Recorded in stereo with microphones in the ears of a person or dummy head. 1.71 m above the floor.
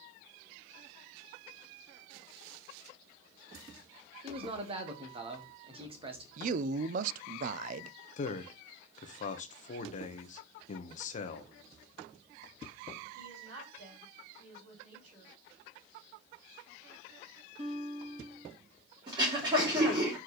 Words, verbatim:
He was not a bad-looking fellow, and he expressed, "You must ride." Third, to fast four days in the cell. He is not dead. He is with nature.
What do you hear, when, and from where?
4.2 s a man speaking: 35° right (ahead or behind), 1.6 m
6.4 s a man speaking: 45° right (ahead or behind), 0.5 m
8.2 s a man speaking: 40° left (ahead or behind), 1.1 m
13.2 s a woman speaking: 60° right (ahead or behind), 4.5 m
17.6 s a guitar: 40° right (ahead or behind), 3.5 m
19.1 s throat clearing: 25° right (ahead or behind), 3 m